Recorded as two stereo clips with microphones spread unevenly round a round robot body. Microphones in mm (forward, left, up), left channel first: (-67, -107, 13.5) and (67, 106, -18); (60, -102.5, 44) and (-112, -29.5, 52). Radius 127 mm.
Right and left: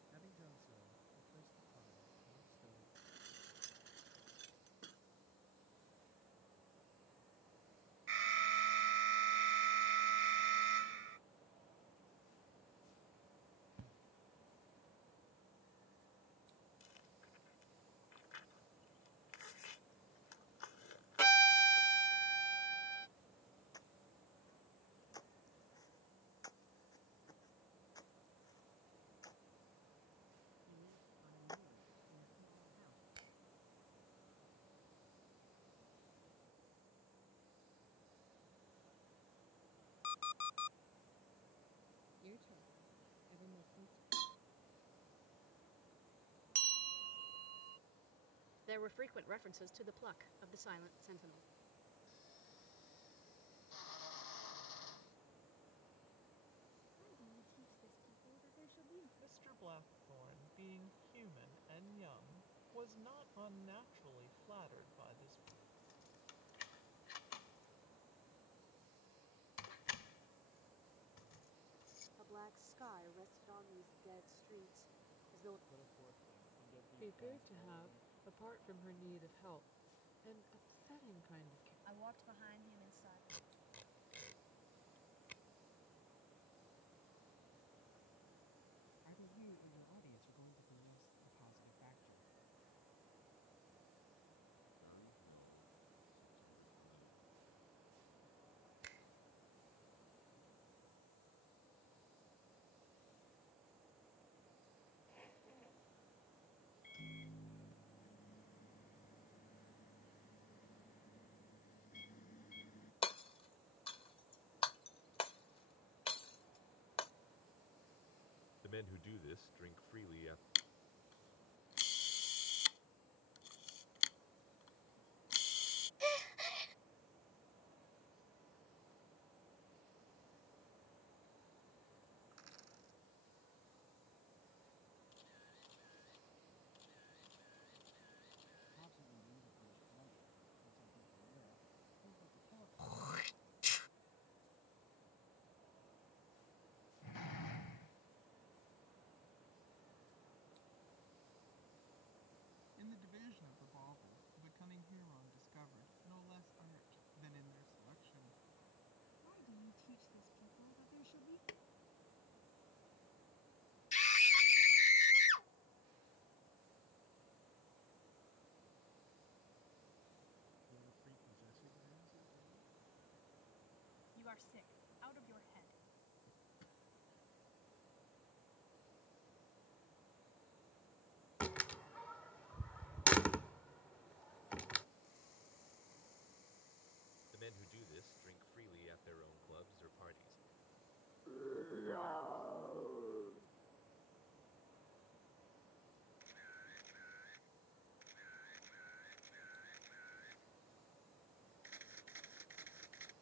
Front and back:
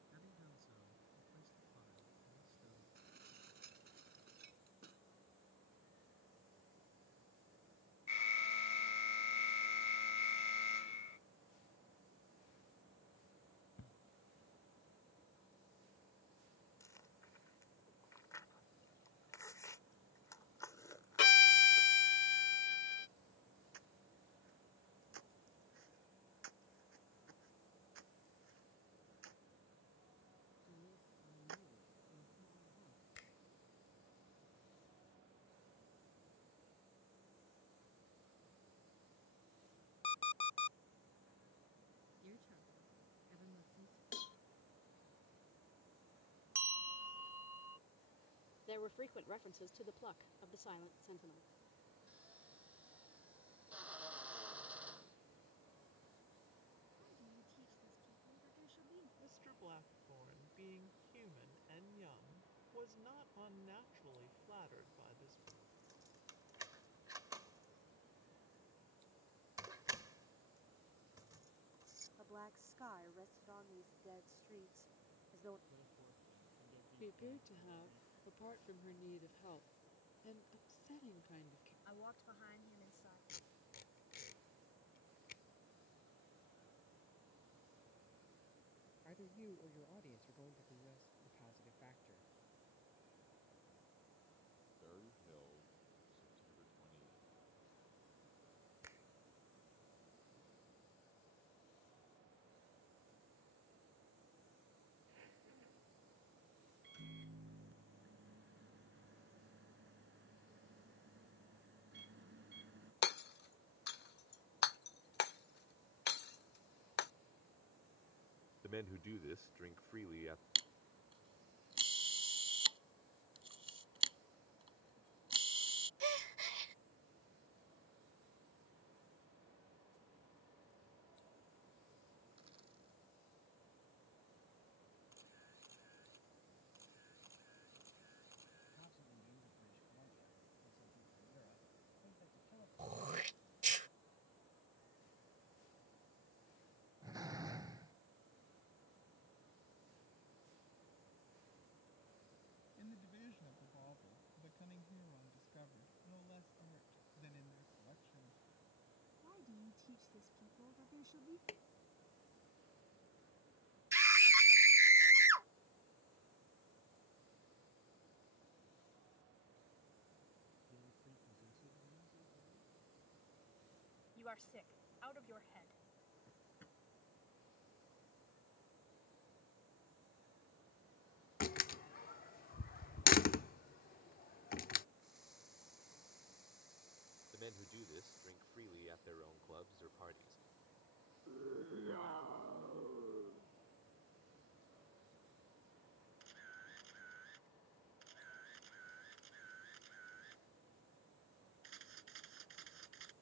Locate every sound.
0.1 s a man speaking: 140° left
3.0 s dishes clattering: 105° left
8.1 s an alarm: 30° left
13.8 s an explosion: 10° left
16.8 s chewing: 90° right
21.2 s a violin: 40° right
23.7 s breathing: 160° left
30.7 s a man speaking: 45° left
33.1 s a finger snap: 15° right
40.0 s an alarm clock: 80° right
42.2 s a woman speaking: 125° left
44.1 s a cowbell: 30° left
46.5 s a bell: 85° left
48.7 s a woman speaking: 30° left
52.1 s a drill: 120° right
57.0 s a woman speaking: 155° left
59.2 s a woman speaking: 115° left
65.5 s keys jangling: 130° right
72.2 s a woman speaking: 95° left
75.7 s a man speaking: 155° left
77.0 s a woman speaking: 35° right
81.8 s a woman speaking: straight ahead
83.3 s tape being pulled: 35° right
89.0 s a man speaking: 105° right
94.8 s a man speaking: 115° right
98.8 s a finger snap: 80° left
105.1 s a squeak: 155° left
106.8 s a microwave: straight behind
113.0 s hammering: 50° right
118.6 s a man speaking: 130° right
120.5 s a camera shutter: 140° right
126.0 s a gasp: 145° left
132.3 s a dropped coin: 90° left
135.1 s a camera shutter: 130° right
138.7 s a man speaking: 55° right
142.8 s throat clearing: 150° right
147.0 s a door slam: 130° right
152.8 s a woman speaking: 35° left
159.2 s a woman speaking: 130° right
161.5 s boiling: 80° right
163.9 s a scream: 145° right
170.7 s a man speaking: 100° left
174.2 s a woman speaking: 105° right
176.3 s a drawer: 105° right
181.4 s a door slam: 35° right
185.0 s a running tap: 115° right
187.3 s a man speaking: 145° right
191.3 s a scream: 155° left
196.2 s a camera shutter: 140° left